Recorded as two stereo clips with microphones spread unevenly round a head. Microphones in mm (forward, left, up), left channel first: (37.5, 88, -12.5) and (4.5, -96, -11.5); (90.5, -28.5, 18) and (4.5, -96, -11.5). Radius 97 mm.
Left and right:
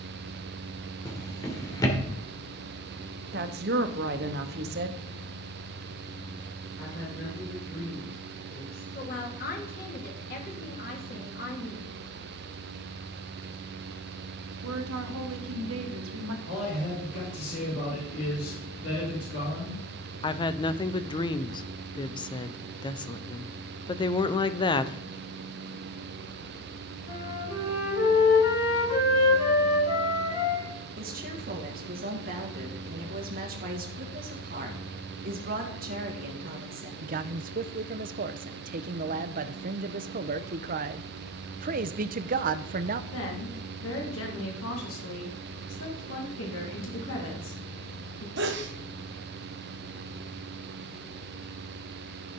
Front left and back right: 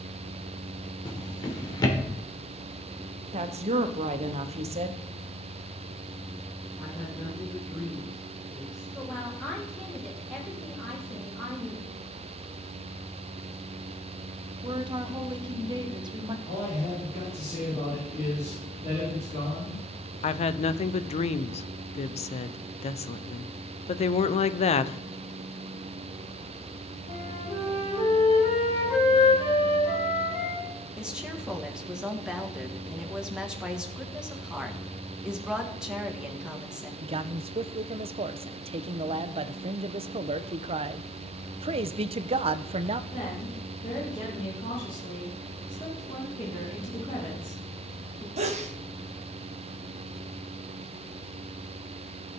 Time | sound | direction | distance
1.1 | a drawer | 15° left | 2.0 m
3.3 | a woman speaking | 140° right | 0.9 m
6.8 | a woman speaking | 125° left | 6.5 m
8.9 | a woman speaking | 125° left | 2 m
14.6 | a woman speaking | 100° right | 1.4 m
16.4 | a man speaking | 95° left | 5 m
20.2 | a woman speaking | 15° left | 0.6 m
27.1 | a flute | 75° left | 5.5 m
31.0 | a woman speaking | 60° right | 2 m
37.0 | a man speaking | 120° right | 0.6 m
43.1 | a woman speaking | 100° left | 2.0 m
48.4 | a sneeze | 135° right | 1.1 m